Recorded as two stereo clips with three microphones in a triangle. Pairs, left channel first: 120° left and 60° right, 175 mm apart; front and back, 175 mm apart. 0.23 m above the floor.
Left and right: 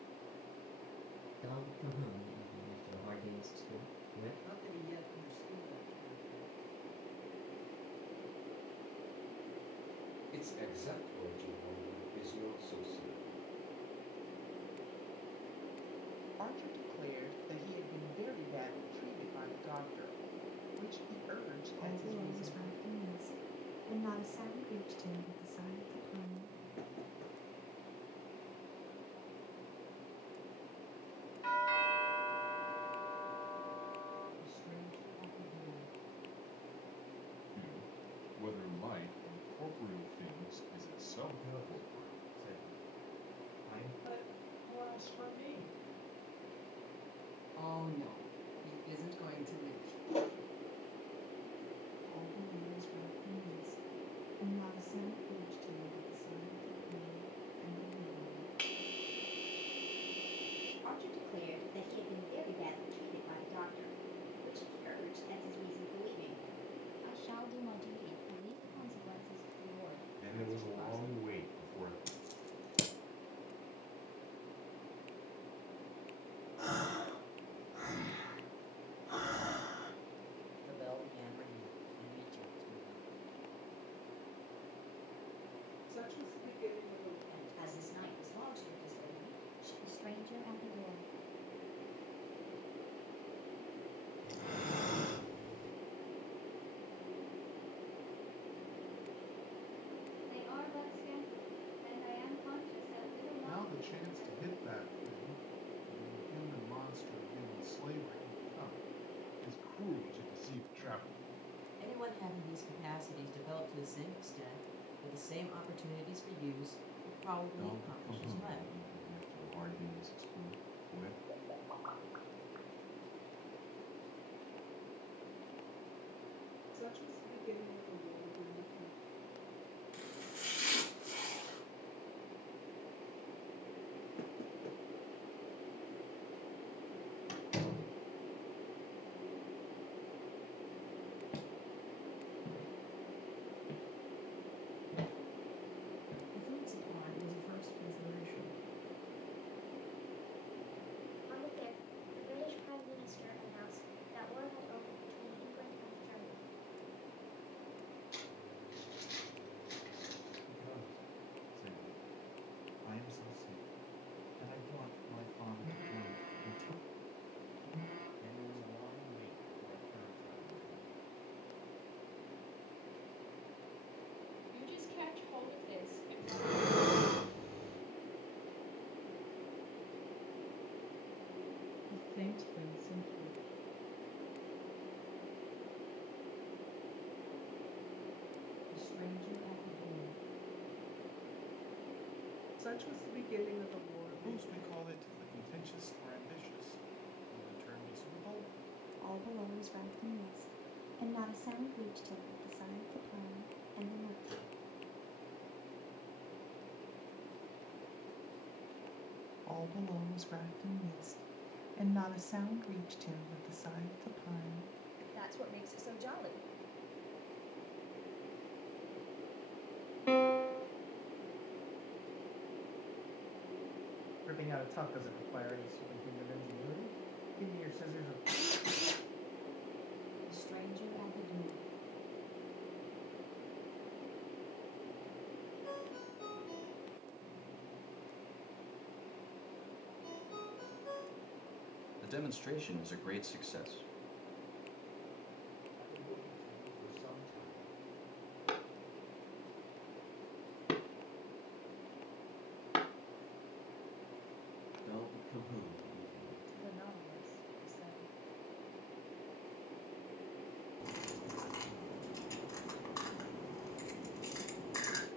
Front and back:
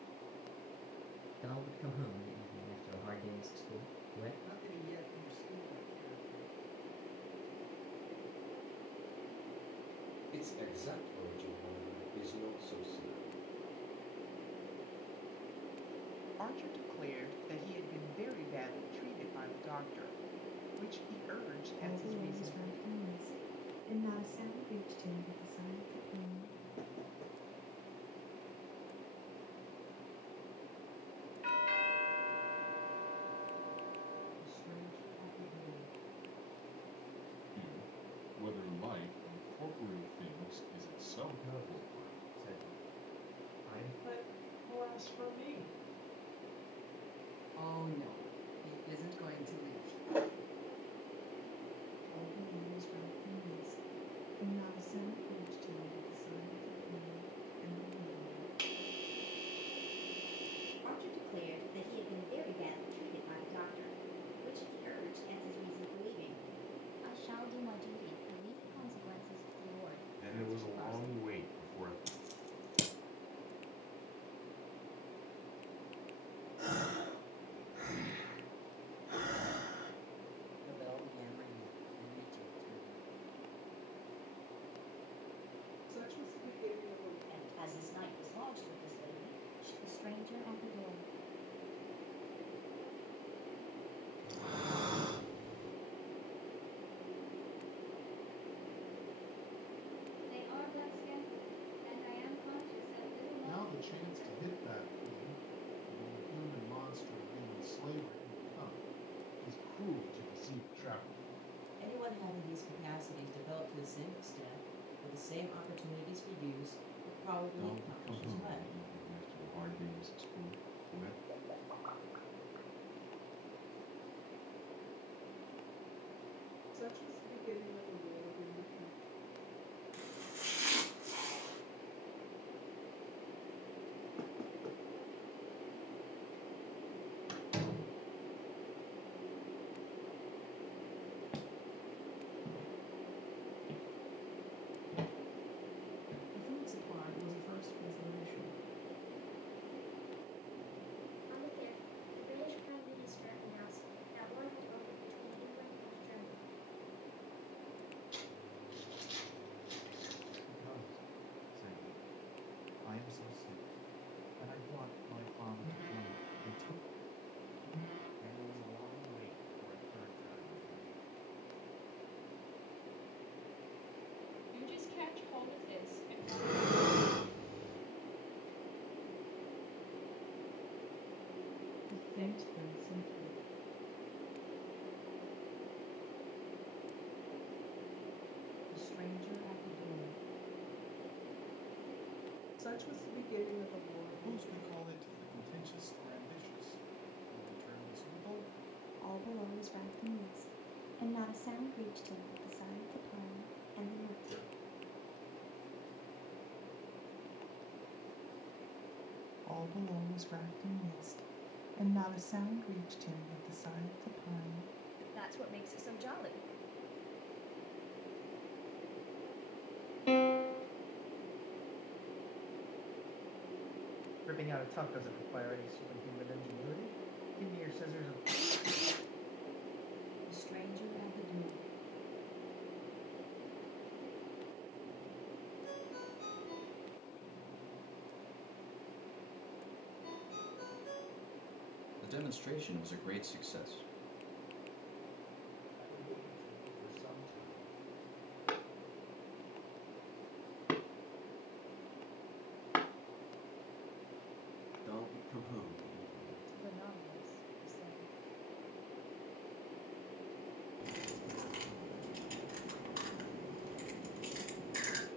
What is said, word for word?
Then I'll come home in the evening after a hard day's school. What? Not gonna yet from school. Its exact origin, however, is not so certain. Archer declared that he had been very badly treated by the doctor, which he urged as his reason for it. And not a sound reached him but the silence of home. A strange happy day. You, whether light and corporeal things is itself corporeal, said he. I but alas for me. Oh no, he isn't going to leave. All the years went from this, and not a sound reached him but the silence of home and the wind. Archer declared that he had been very badly treated by the doctor, which he urged as his reason for leaving. I shall do my duty and leave the consequences to the Lord. Then there was a long wait before Such was the beginning of a... And as this night was lodged with this lady, the stranger at the door. They are but scantily, and I am conscious that little now the chance to hit that thing, into a human monster of human slavery, will come. It is cruel to deceive a traveler. Anyone having these capacities developed to the same extent, with the same opportunities for use, will probably I'll accomplish as well. In the evening after a hard day's at school. What? Such was the beginning of the war within the camp. Food supply was a first consideration. On the fifth, the British Prime Minister announced that war had opened between England and Germany. Because, said he, I am so sick, and I want my father to come. He took... Then there was a long wait before a third cry began. You just catch hold of this and run. He thanked them simply. The stranger at the door. Such was the beginning of the war. Suppose we call it the contentious or ambitious. Would the term be suitable? All below was wrapped in mist, and not a sound reached him but the sigh of the pine and the murky. All below was wrapped in mist, and not a sound reached him but the sigh of the pine. That's what makes it so jolly. Ripping out a tuck doesn't require any superhuman ingenuity. Give me your scissors and... The stranger at the door. The demonstration was a great success. I've been looking for you for some time. Belle would come home in the evening. To the Nautilus, he said.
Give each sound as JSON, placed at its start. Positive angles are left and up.
{"t": 1.4, "sound": "a man speaking", "azimuth_deg": 90, "distance_m": 4.5}
{"t": 4.4, "sound": "a man speaking", "azimuth_deg": -170, "distance_m": 2.5}
{"t": 10.3, "sound": "a man speaking", "azimuth_deg": 125, "distance_m": 4.5}
{"t": 16.4, "sound": "a woman speaking", "azimuth_deg": -90, "distance_m": 1.0}
{"t": 21.8, "sound": "a woman speaking", "azimuth_deg": -150, "distance_m": 2.0}
{"t": 26.8, "sound": "knocking", "azimuth_deg": 130, "distance_m": 2.5}
{"t": 31.4, "sound": "a doorbell", "azimuth_deg": 175, "distance_m": 1.8}
{"t": 34.4, "sound": "a woman speaking", "azimuth_deg": -145, "distance_m": 1.7}
{"t": 37.5, "sound": "a man speaking", "azimuth_deg": 165, "distance_m": 1.2}
{"t": 41.3, "sound": "a man speaking", "azimuth_deg": 100, "distance_m": 3.0}
{"t": 44.0, "sound": "a woman speaking", "azimuth_deg": 90, "distance_m": 1.9}
{"t": 47.6, "sound": "a woman speaking", "azimuth_deg": 145, "distance_m": 1.8}
{"t": 50.1, "sound": "a whoosh", "azimuth_deg": 105, "distance_m": 0.8}
{"t": 52.1, "sound": "a woman speaking", "azimuth_deg": 170, "distance_m": 2.5}
{"t": 58.6, "sound": "a bell", "azimuth_deg": -170, "distance_m": 1.6}
{"t": 60.8, "sound": "a woman speaking", "azimuth_deg": 145, "distance_m": 5.0}
{"t": 67.0, "sound": "a woman speaking", "azimuth_deg": 145, "distance_m": 1.7}
{"t": 70.2, "sound": "a man speaking", "azimuth_deg": -105, "distance_m": 1.4}
{"t": 72.1, "sound": "scissors", "azimuth_deg": 135, "distance_m": 0.9}
{"t": 76.6, "sound": "a gasp", "azimuth_deg": -170, "distance_m": 1.8}
{"t": 80.7, "sound": "a man speaking", "azimuth_deg": -140, "distance_m": 1.2}
{"t": 85.9, "sound": "a woman speaking", "azimuth_deg": 115, "distance_m": 4.0}
{"t": 87.3, "sound": "a woman speaking", "azimuth_deg": 140, "distance_m": 5.0}
{"t": 89.8, "sound": "a woman speaking", "azimuth_deg": -125, "distance_m": 1.1}
{"t": 94.2, "sound": "breathing", "azimuth_deg": 125, "distance_m": 0.9}
{"t": 100.3, "sound": "a woman speaking", "azimuth_deg": -165, "distance_m": 2.5}
{"t": 103.4, "sound": "a man speaking", "azimuth_deg": 45, "distance_m": 1.7}
{"t": 109.4, "sound": "a man speaking", "azimuth_deg": 40, "distance_m": 1.1}
{"t": 111.8, "sound": "a woman speaking", "azimuth_deg": -145, "distance_m": 1.7}
{"t": 117.6, "sound": "a man speaking", "azimuth_deg": 175, "distance_m": 1.2}
{"t": 121.3, "sound": "a pop", "azimuth_deg": -130, "distance_m": 1.4}
{"t": 126.7, "sound": "a woman speaking", "azimuth_deg": 175, "distance_m": 3.0}
{"t": 129.9, "sound": "chopping", "azimuth_deg": 110, "distance_m": 1.9}
{"t": 134.2, "sound": "knocking", "azimuth_deg": 115, "distance_m": 1.6}
{"t": 137.3, "sound": "a door slam", "azimuth_deg": 130, "distance_m": 1.5}
{"t": 141.3, "sound": "footsteps", "azimuth_deg": 85, "distance_m": 1.2}
{"t": 146.3, "sound": "a woman speaking", "azimuth_deg": 120, "distance_m": 1.9}
{"t": 151.3, "sound": "a woman speaking", "azimuth_deg": -160, "distance_m": 3.0}
{"t": 158.1, "sound": "crumpling", "azimuth_deg": 115, "distance_m": 3.0}
{"t": 160.5, "sound": "a man speaking", "azimuth_deg": 125, "distance_m": 1.4}
{"t": 165.6, "sound": "a phone buzzing", "azimuth_deg": -30, "distance_m": 1.3}
{"t": 168.2, "sound": "a man speaking", "azimuth_deg": 125, "distance_m": 1.4}
{"t": 174.5, "sound": "a woman speaking", "azimuth_deg": -20, "distance_m": 1.5}
{"t": 176.2, "sound": "breathing", "azimuth_deg": 145, "distance_m": 2.0}
{"t": 181.9, "sound": "a woman speaking", "azimuth_deg": 145, "distance_m": 3.0}
{"t": 188.7, "sound": "a woman speaking", "azimuth_deg": 85, "distance_m": 1.1}
{"t": 192.6, "sound": "a woman speaking", "azimuth_deg": 15, "distance_m": 1.0}
{"t": 194.1, "sound": "a man speaking", "azimuth_deg": -160, "distance_m": 1.0}
{"t": 199.0, "sound": "a woman speaking", "azimuth_deg": -25, "distance_m": 1.1}
{"t": 204.2, "sound": "a microwave", "azimuth_deg": -140, "distance_m": 2.0}
{"t": 209.5, "sound": "a woman speaking", "azimuth_deg": -145, "distance_m": 1.0}
{"t": 215.1, "sound": "a woman speaking", "azimuth_deg": -100, "distance_m": 1.0}
{"t": 220.1, "sound": "a piano", "azimuth_deg": 45, "distance_m": 0.8}
{"t": 224.3, "sound": "a man speaking", "azimuth_deg": 75, "distance_m": 1.0}
{"t": 228.3, "sound": "a drill", "azimuth_deg": 150, "distance_m": 1.1}
{"t": 230.3, "sound": "a woman speaking", "azimuth_deg": -175, "distance_m": 1.9}
{"t": 235.6, "sound": "a ringtone", "azimuth_deg": 180, "distance_m": 3.0}
{"t": 242.0, "sound": "a man speaking", "azimuth_deg": -160, "distance_m": 1.2}
{"t": 245.8, "sound": "a man speaking", "azimuth_deg": 145, "distance_m": 5.0}
{"t": 248.5, "sound": "a clap", "azimuth_deg": 75, "distance_m": 1.1}
{"t": 254.8, "sound": "a man speaking", "azimuth_deg": 110, "distance_m": 2.5}
{"t": 256.5, "sound": "a woman speaking", "azimuth_deg": 160, "distance_m": 1.2}
{"t": 260.8, "sound": "cutlery clinking", "azimuth_deg": -175, "distance_m": 1.2}